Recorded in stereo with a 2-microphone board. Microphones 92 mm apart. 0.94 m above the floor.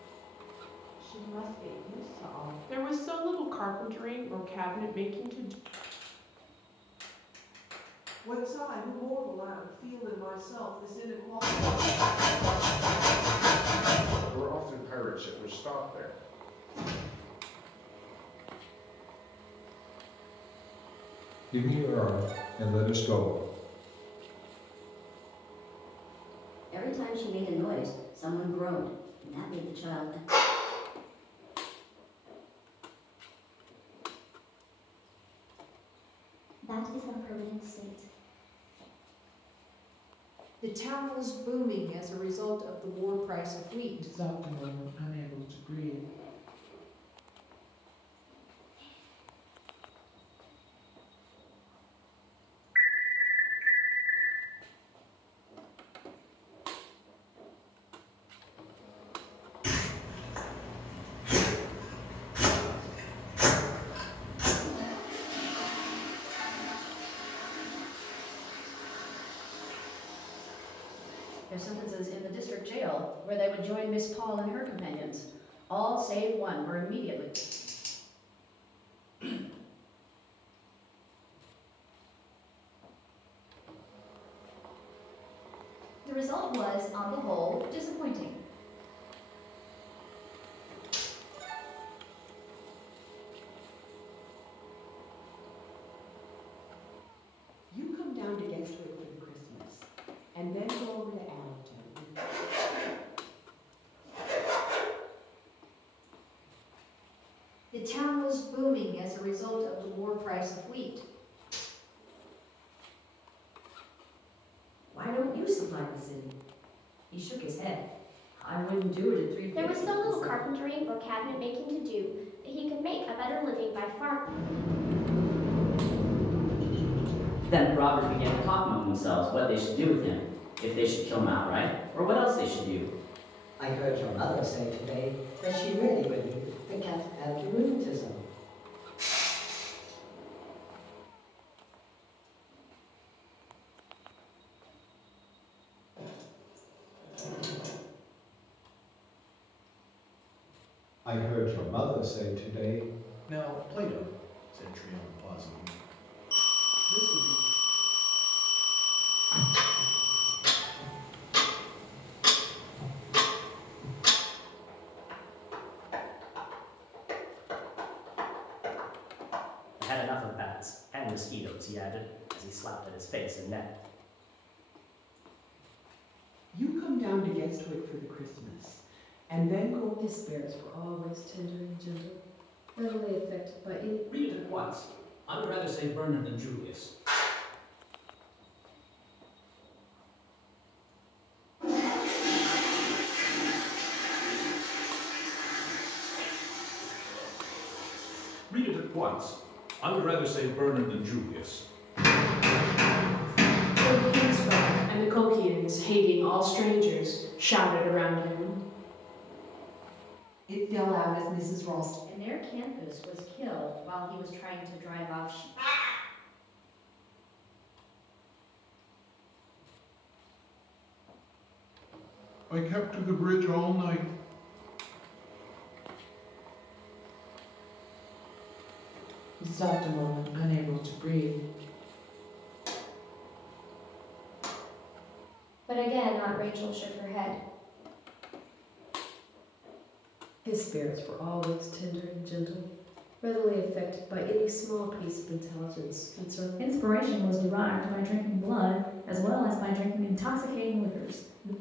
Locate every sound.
1.0 s a woman speaking: 5° right (ahead or behind), 1.5 m
2.7 s a woman speaking: 5° right (ahead or behind), 0.6 m
5.7 s tapping: 65° left (ahead or behind), 1.6 m
8.2 s a woman speaking: 50° left (ahead or behind), 0.9 m
11.4 s sawing: 40° left (ahead or behind), 0.9 m
14.3 s a man speaking: 35° left (ahead or behind), 0.8 m
16.7 s a whoosh: 35° right (ahead or behind), 0.5 m
21.5 s a man speaking: 40° left (ahead or behind), 0.6 m
26.7 s a woman speaking: 70° left (ahead or behind), 1.8 m
30.3 s breathing: 30° left (ahead or behind), 0.6 m
36.6 s a woman speaking: 35° left (ahead or behind), 0.9 m
40.6 s a woman speaking: 35° right (ahead or behind), 0.6 m
44.0 s a woman speaking: 25° left (ahead or behind), 0.5 m
48.8 s whispering: 55° left (ahead or behind), 0.8 m
52.8 s an alarm: 10° right (ahead or behind), 1.0 m
59.6 s a whoosh: 10° left (ahead or behind), 1.4 m
64.6 s a toilet flushing: 50° left (ahead or behind), 1.8 m
71.5 s a woman speaking: 15° left (ahead or behind), 0.8 m
77.3 s scissors: 15° left (ahead or behind), 0.9 m
79.2 s throat clearing: 20° left (ahead or behind), 1.4 m
86.0 s a woman speaking: 50° left (ahead or behind), 0.9 m
90.9 s a dropped coin: 60° right (ahead or behind), 0.6 m
97.7 s a woman speaking: 55° left (ahead or behind), 0.7 m
102.2 s a zipper: 80° left, 1.7 m
107.7 s a woman speaking: 60° left (ahead or behind), 1.8 m
111.5 s a dropped coin: 40° left (ahead or behind), 1.8 m
114.9 s a woman speaking: 50° left (ahead or behind), 1.9 m
119.5 s a woman speaking: 10° right (ahead or behind), 0.8 m
124.2 s a sliding door: 60° left (ahead or behind), 1.4 m
127.5 s a man speaking: 25° left (ahead or behind), 0.9 m
133.6 s a man speaking: 15° left (ahead or behind), 1.4 m
139.0 s crushing: 35° right (ahead or behind), 0.6 m
146.0 s dripping: 50° left (ahead or behind), 2.0 m
151.1 s a man speaking: 30° left (ahead or behind), 1.4 m
153.3 s a man speaking: 15° left (ahead or behind), 0.8 m
156.3 s a phone ringing: 25° left (ahead or behind), 1.6 m
159.3 s ticking: 45° left (ahead or behind), 1.5 m
164.7 s tapping: 80° left, 1.5 m
169.8 s a man speaking: 25° left (ahead or behind), 0.7 m
176.5 s a woman speaking: 20° right (ahead or behind), 1.2 m
180.0 s a woman speaking: 45° right (ahead or behind), 0.9 m
184.1 s a man speaking: 60° left (ahead or behind), 1.9 m
187.1 s a clap: 45° left (ahead or behind), 1.3 m
191.6 s a toilet flushing: 50° left (ahead or behind), 1.5 m
198.5 s a man speaking: 10° right (ahead or behind), 0.9 m
202.0 s hammering: 30° left (ahead or behind), 0.9 m
203.8 s a woman speaking: 35° left (ahead or behind), 1.1 m
210.5 s a woman speaking: 35° right (ahead or behind), 0.9 m
212.1 s a woman speaking: 30° left (ahead or behind), 1.4 m
215.6 s a cat meowing: 75° left (ahead or behind), 1.1 m
222.5 s a man speaking: 5° left (ahead or behind), 0.7 m
229.4 s a woman speaking: 50° left (ahead or behind), 1.0 m
232.7 s a drawer: 30° left (ahead or behind), 0.8 m
235.7 s a woman speaking: 45° left (ahead or behind), 1.8 m
240.4 s a woman speaking: 20° left (ahead or behind), 0.7 m
246.6 s a woman speaking: 25° right (ahead or behind), 0.7 m